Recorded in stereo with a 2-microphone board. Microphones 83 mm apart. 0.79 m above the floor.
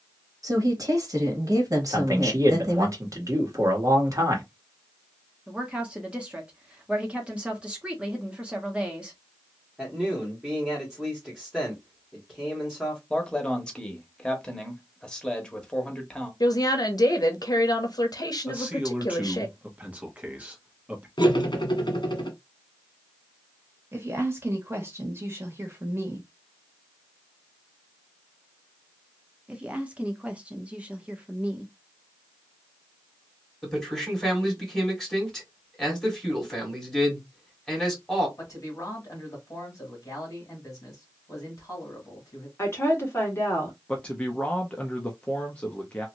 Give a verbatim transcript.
So he tasted it and gave them some of Something it she had that been they went. wanting to do for a long time. The workhouse to the district, where he kept himself discreetly hidden for several days. At noon, being at its least extent, it came and saw Mark led on ski, captaining a sledge with four hundred pounds. Josiana and David carried on a flirtation a of a particular shape. A pencil case. A... If you ask any questions, you shall hear from me. If you ask any questions, you shall hear from me. The patrician families became extinct, as the feudal families did, and as all... But to be robbed under the forms of legality and business was intolerable to him. I tried to find out. But to be robbed under the forms of legality...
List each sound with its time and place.
0.4 s a woman speaking: 50° right (ahead or behind), 1.4 m
1.9 s a man speaking: 45° right (ahead or behind), 1.2 m
5.5 s a woman speaking: 15° right (ahead or behind), 1.1 m
9.8 s a man speaking: 5° right (ahead or behind), 1.5 m
13.1 s a man speaking: 10° left (ahead or behind), 1.0 m
16.4 s a woman speaking: 55° left (ahead or behind), 0.8 m
18.5 s a man speaking: 20° right (ahead or behind), 0.9 m
21.2 s cutlery clinking: 80° left, 1.2 m
23.9 s a woman speaking: 35° right (ahead or behind), 1.2 m
29.5 s a woman speaking: 15° right (ahead or behind), 0.8 m
33.6 s a man speaking: 5° left (ahead or behind), 2 m
38.4 s a man speaking: 45° left (ahead or behind), 1.9 m
42.6 s a woman speaking: 35° left (ahead or behind), 1.5 m
43.9 s a man speaking: 15° left (ahead or behind), 0.6 m